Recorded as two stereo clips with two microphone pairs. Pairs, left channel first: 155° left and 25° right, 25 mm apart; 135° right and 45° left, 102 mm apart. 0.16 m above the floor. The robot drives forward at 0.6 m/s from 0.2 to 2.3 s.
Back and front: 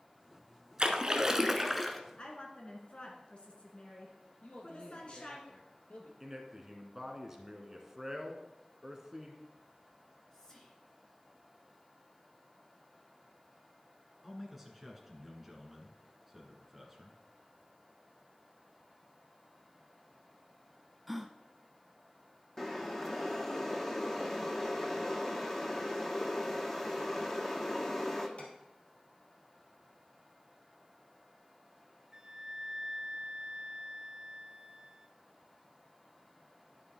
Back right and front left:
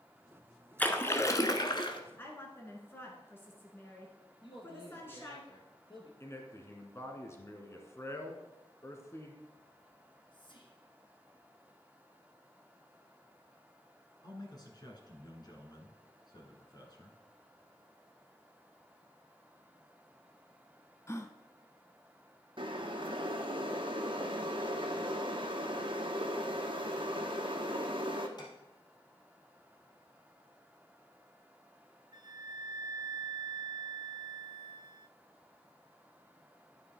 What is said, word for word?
I want them in front, persisted Mary, for the sunshine. In it, the human body is merely a frail, earthly. I'll make a suggestion, young gentleman, said the professor.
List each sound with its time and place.
0.8 s a splash: 60° right, 0.8 m; by 2.0 s 125° right, 0.9 m
2.2 s a woman speaking: 165° left, 1.5 m
4.4 s a man speaking: 175° right, 3 m
6.2 s a man speaking: 85° right, 1.3 m
10.0 s whispering: 135° right, 2.5 m
14.2 s a man speaking: 105° right, 2 m
21.1 s a gasp: 110° right, 0.6 m
22.6 s boiling: 85° left, 1.3 m
28.4 s tapping: 175° right, 2.5 m
32.1 s a flute: 20° left, 0.6 m